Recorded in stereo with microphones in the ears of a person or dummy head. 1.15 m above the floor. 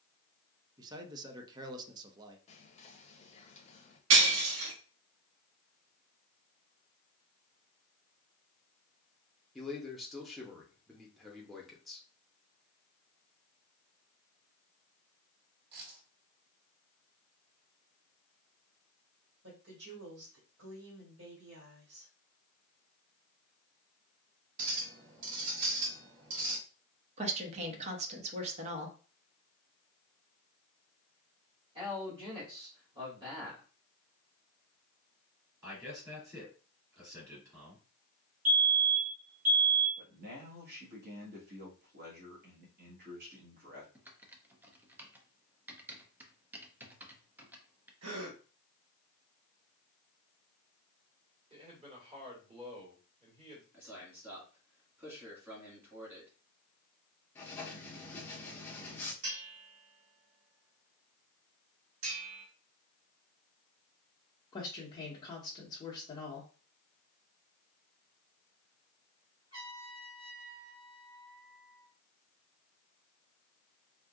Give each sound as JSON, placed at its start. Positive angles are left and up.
{"t": 0.8, "sound": "a man speaking", "side_deg": -20, "distance_m": 0.5}
{"t": 2.5, "sound": "whispering", "side_deg": 30, "distance_m": 0.7}
{"t": 4.1, "sound": "breaking glass", "side_deg": -75, "distance_m": 1.4}
{"t": 9.6, "sound": "a man speaking", "side_deg": 0, "distance_m": 0.7}
{"t": 15.7, "sound": "a dropped coin", "side_deg": -60, "distance_m": 1.6}
{"t": 19.4, "sound": "a woman speaking", "side_deg": -70, "distance_m": 1.8}
{"t": 24.6, "sound": "a clink", "side_deg": -40, "distance_m": 1.1}
{"t": 27.2, "sound": "a woman speaking", "side_deg": -35, "distance_m": 0.8}
{"t": 31.8, "sound": "a man speaking", "side_deg": -25, "distance_m": 1.7}
{"t": 35.6, "sound": "a man speaking", "side_deg": -15, "distance_m": 2.5}
{"t": 38.5, "sound": "a fire alarm", "side_deg": -35, "distance_m": 2.0}
{"t": 40.0, "sound": "a man speaking", "side_deg": -50, "distance_m": 1.4}
{"t": 44.0, "sound": "typing on a keyboard", "side_deg": -10, "distance_m": 0.6}
{"t": 48.0, "sound": "a gasp", "side_deg": -70, "distance_m": 1.0}
{"t": 51.5, "sound": "a man speaking", "side_deg": -35, "distance_m": 2.0}
{"t": 53.7, "sound": "a man speaking", "side_deg": -10, "distance_m": 1.8}
{"t": 57.4, "sound": "writing", "side_deg": 10, "distance_m": 0.8}
{"t": 59.2, "sound": "a bell", "side_deg": -65, "distance_m": 1.8}
{"t": 64.5, "sound": "a woman speaking", "side_deg": 20, "distance_m": 0.8}
{"t": 69.5, "sound": "a trumpet", "side_deg": -20, "distance_m": 1.2}